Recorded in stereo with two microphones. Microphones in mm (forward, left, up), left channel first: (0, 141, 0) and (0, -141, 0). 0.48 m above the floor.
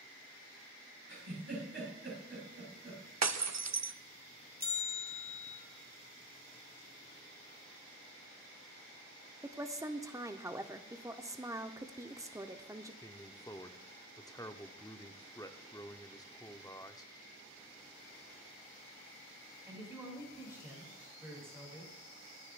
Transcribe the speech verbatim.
It was some time, however, before a smile could be extorted from Jim. He moved forward, a terrible brooding threat growing in his cold eyes. And if you only patient, Spirit Sylvie,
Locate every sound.
1.1 s a giggle: 40° right (ahead or behind), 8.5 m
3.2 s breaking glass: 70° right (ahead or behind), 0.6 m
4.6 s a bell: 35° right (ahead or behind), 2.5 m
9.4 s a woman speaking: 10° right (ahead or behind), 0.8 m
13.0 s a man speaking: 10° left (ahead or behind), 0.8 m
19.7 s a man speaking: 10° right (ahead or behind), 5 m